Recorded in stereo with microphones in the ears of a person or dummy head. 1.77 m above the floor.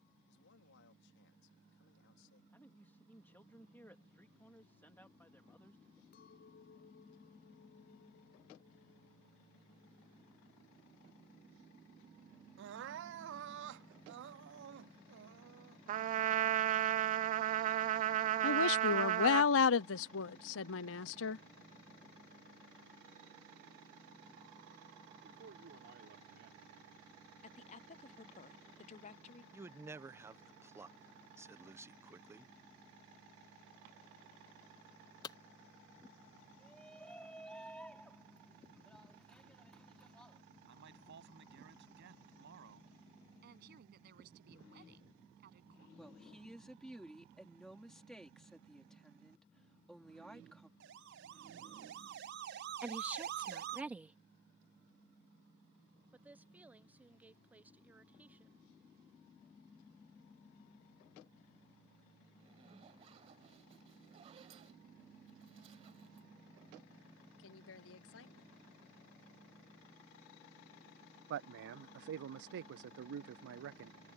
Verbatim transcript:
There's one wild chance of coming out safe. Haven't you seen children here at street corners sent out by their mothers? I wish we were well out of this wood, said my master. At the epoch of her birth, the directory... You would never have the pluck, said Lucy quickly. I might fall from the garret again tomorrow. And hearing that there was to be a wedding, added Cole. Well, he is a beauty, and no mistake, said the attendant. Only I'd come. And his shirt's not ready. But this feeling soon gave place to irritation. Can you bear the excitement? But, ma'am, a fatal mistake was at the root of my reckoning.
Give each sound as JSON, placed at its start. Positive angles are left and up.
{"t": 0.3, "sound": "a man speaking", "side_deg": 65}
{"t": 2.5, "sound": "a man speaking", "side_deg": 10}
{"t": 6.1, "sound": "a clink", "side_deg": 60}
{"t": 12.6, "sound": "crying", "side_deg": -70}
{"t": 15.9, "sound": "a trumpet", "side_deg": -45}
{"t": 18.4, "sound": "a woman speaking", "side_deg": 75}
{"t": 25.2, "sound": "a man speaking", "side_deg": -60}
{"t": 27.4, "sound": "a woman speaking", "side_deg": 40}
{"t": 29.5, "sound": "a man speaking", "side_deg": -15}
{"t": 35.2, "sound": "hammering", "side_deg": 25}
{"t": 36.6, "sound": "a shout", "side_deg": 5}
{"t": 40.7, "sound": "a man speaking", "side_deg": -65}
{"t": 43.4, "sound": "a woman speaking", "side_deg": -55}
{"t": 46.0, "sound": "a woman speaking", "side_deg": 5}
{"t": 50.8, "sound": "a siren", "side_deg": -70}
{"t": 52.8, "sound": "a woman speaking", "side_deg": -5}
{"t": 56.1, "sound": "a woman speaking", "side_deg": -10}
{"t": 62.4, "sound": "a zipper", "side_deg": -30}
{"t": 67.4, "sound": "a woman speaking", "side_deg": 80}
{"t": 71.3, "sound": "a man speaking", "side_deg": -70}